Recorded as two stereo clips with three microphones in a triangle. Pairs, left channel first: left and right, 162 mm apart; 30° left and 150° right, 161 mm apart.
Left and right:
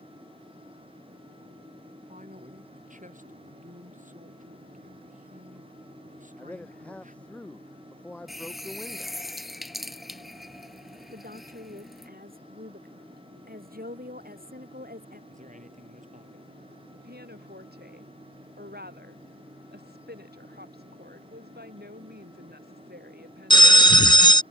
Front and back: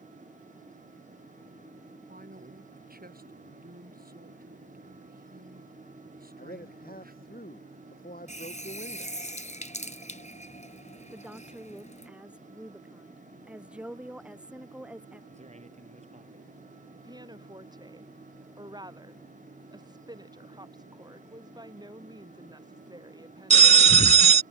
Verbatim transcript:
Finally, the chest of the doomed soldier began to heave. I read it half through before I broke the window. The doctor looked as rubicund, as jovial, as cynical as ever. Is there anything in this pocket? Pianoforte, or rather, a spinach or hops chord, was by no means a necessary appendage.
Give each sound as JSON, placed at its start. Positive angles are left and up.
{"t": 2.1, "sound": "a man speaking", "azimuth_deg": -125}
{"t": 6.4, "sound": "a man speaking", "azimuth_deg": 10}
{"t": 8.3, "sound": "a running tap", "azimuth_deg": 0}
{"t": 11.1, "sound": "a woman speaking", "azimuth_deg": -65}
{"t": 15.3, "sound": "a man speaking", "azimuth_deg": -115}
{"t": 16.9, "sound": "a woman speaking", "azimuth_deg": -85}
{"t": 23.5, "sound": "a bell", "azimuth_deg": 50}